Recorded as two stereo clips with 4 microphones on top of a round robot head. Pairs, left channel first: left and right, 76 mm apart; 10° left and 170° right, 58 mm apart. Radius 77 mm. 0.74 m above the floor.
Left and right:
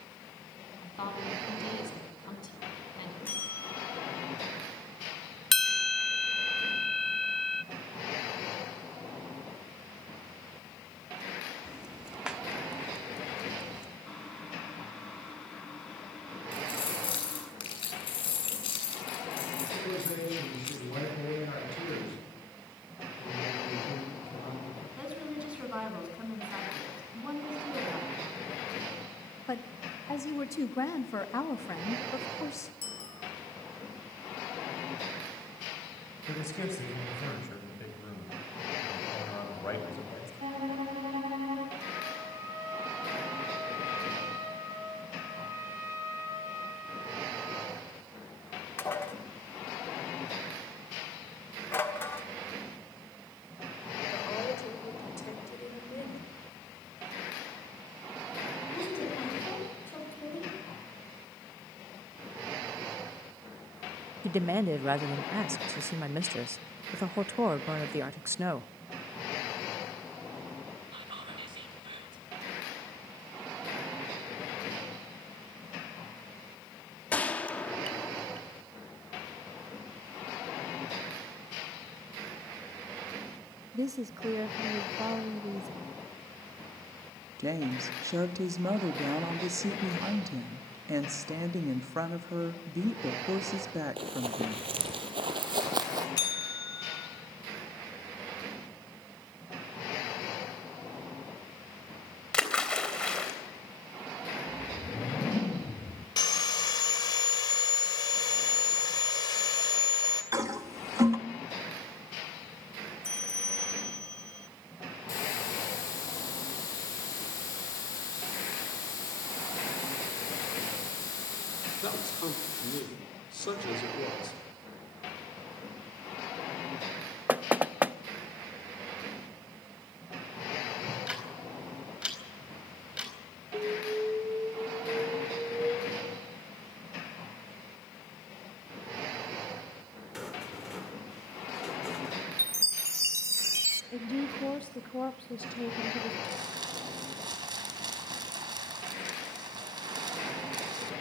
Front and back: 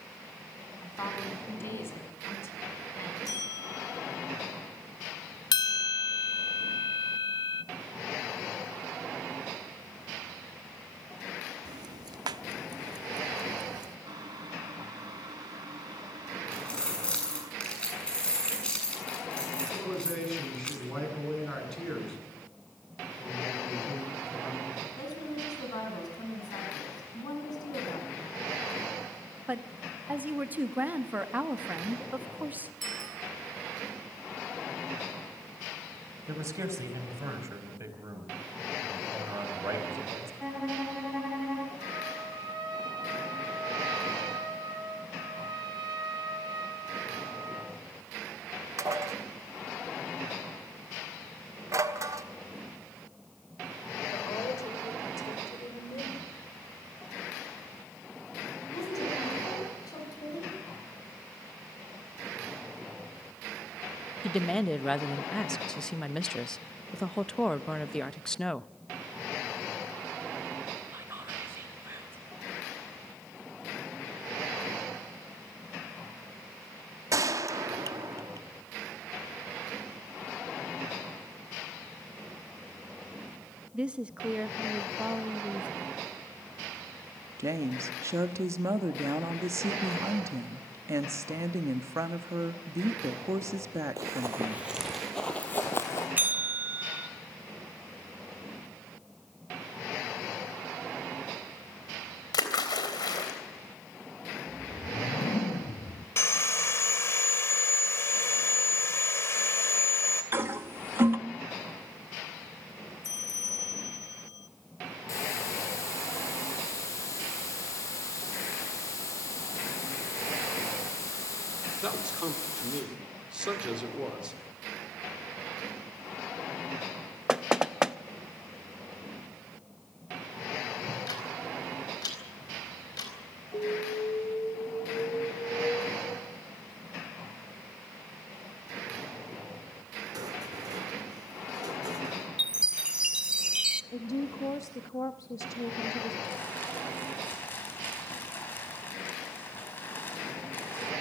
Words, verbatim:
following days of content and civilization should wipe away our tears. Those religious revivals come in cycles. One must do about it. But as you were too grand for our friend, of course. There was scarcely any furniture in the big room. Uh, right as it was. He demanded rather than asked to see my mistress, with a hauteur born of the Arctic snow. This is clear from the following reason. James shoved his mother down on the seat behind him, and standing in front of her, beat the horse's back from him. That was comfort to me, such as it was. In due course, the corpse was taken to the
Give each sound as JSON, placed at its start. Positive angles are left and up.
{"t": 0.8, "sound": "a woman speaking", "azimuth_deg": 60, "distance_m": 6.0}
{"t": 3.2, "sound": "a bell", "azimuth_deg": 25, "distance_m": 7.5}
{"t": 5.5, "sound": "a bell", "azimuth_deg": 5, "distance_m": 0.9}
{"t": 11.7, "sound": "ticking", "azimuth_deg": -170, "distance_m": 0.6}
{"t": 14.1, "sound": "boiling", "azimuth_deg": 175, "distance_m": 3.0}
{"t": 16.5, "sound": "keys jangling", "azimuth_deg": 85, "distance_m": 7.0}
{"t": 19.7, "sound": "a man speaking", "azimuth_deg": 90, "distance_m": 9.5}
{"t": 25.0, "sound": "a woman speaking", "azimuth_deg": -15, "distance_m": 6.5}
{"t": 29.5, "sound": "a woman speaking", "azimuth_deg": 135, "distance_m": 1.5}
{"t": 32.8, "sound": "a bicycle bell", "azimuth_deg": 95, "distance_m": 6.0}
{"t": 36.3, "sound": "a man speaking", "azimuth_deg": 150, "distance_m": 4.5}
{"t": 40.4, "sound": "a violin", "azimuth_deg": -90, "distance_m": 3.0}
{"t": 41.8, "sound": "a trumpet", "azimuth_deg": -150, "distance_m": 3.0}
{"t": 48.8, "sound": "dishes clattering", "azimuth_deg": 155, "distance_m": 1.6}
{"t": 54.1, "sound": "a woman speaking", "azimuth_deg": 35, "distance_m": 3.0}
{"t": 58.7, "sound": "a woman speaking", "azimuth_deg": 30, "distance_m": 8.5}
{"t": 64.2, "sound": "a woman speaking", "azimuth_deg": -65, "distance_m": 0.6}
{"t": 70.9, "sound": "whispering", "azimuth_deg": -110, "distance_m": 3.0}
{"t": 77.1, "sound": "a gunshot", "azimuth_deg": 165, "distance_m": 1.3}
{"t": 83.7, "sound": "a woman speaking", "azimuth_deg": -105, "distance_m": 0.6}
{"t": 87.4, "sound": "a woman speaking", "azimuth_deg": -135, "distance_m": 1.1}
{"t": 94.0, "sound": "running footsteps", "azimuth_deg": -120, "distance_m": 1.5}
{"t": 96.2, "sound": "a bell", "azimuth_deg": 130, "distance_m": 2.0}
{"t": 102.3, "sound": "a splash", "azimuth_deg": 10, "distance_m": 3.5}
{"t": 104.5, "sound": "a whoosh", "azimuth_deg": 20, "distance_m": 0.6}
{"t": 106.2, "sound": "sawing", "azimuth_deg": 55, "distance_m": 2.0}
{"t": 110.3, "sound": "a toilet flushing", "azimuth_deg": -130, "distance_m": 1.5}
{"t": 113.0, "sound": "a bell", "azimuth_deg": 10, "distance_m": 1.0}
{"t": 115.1, "sound": "a hiss", "azimuth_deg": 45, "distance_m": 6.5}
{"t": 121.8, "sound": "a man speaking", "azimuth_deg": 115, "distance_m": 2.0}
{"t": 127.3, "sound": "knocking", "azimuth_deg": -115, "distance_m": 0.6}
{"t": 130.8, "sound": "ticking", "azimuth_deg": -10, "distance_m": 4.5}
{"t": 133.5, "sound": "an alarm", "azimuth_deg": -15, "distance_m": 2.5}
{"t": 140.1, "sound": "a rattle", "azimuth_deg": -175, "distance_m": 2.0}
{"t": 142.4, "sound": "a chime", "azimuth_deg": -110, "distance_m": 0.7}
{"t": 143.9, "sound": "a woman speaking", "azimuth_deg": 20, "distance_m": 1.0}
{"t": 146.2, "sound": "crumpling", "azimuth_deg": -55, "distance_m": 2.0}